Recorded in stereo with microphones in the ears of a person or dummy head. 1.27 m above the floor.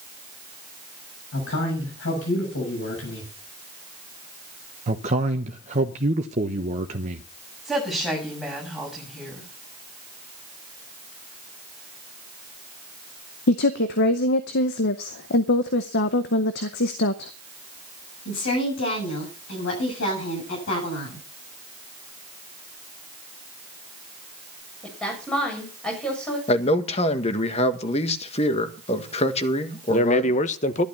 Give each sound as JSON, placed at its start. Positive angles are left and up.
{"t": 1.3, "sound": "a man speaking", "side_deg": 85, "distance_m": 7.0}
{"t": 4.9, "sound": "a man speaking", "side_deg": -40, "distance_m": 1.0}
{"t": 7.7, "sound": "a woman speaking", "side_deg": -5, "distance_m": 6.5}
{"t": 13.5, "sound": "a woman speaking", "side_deg": 55, "distance_m": 0.8}
{"t": 18.2, "sound": "a woman speaking", "side_deg": 60, "distance_m": 9.0}
{"t": 24.8, "sound": "a woman speaking", "side_deg": 5, "distance_m": 7.5}
{"t": 26.5, "sound": "a man speaking", "side_deg": 40, "distance_m": 1.7}
{"t": 29.9, "sound": "a man speaking", "side_deg": 40, "distance_m": 1.1}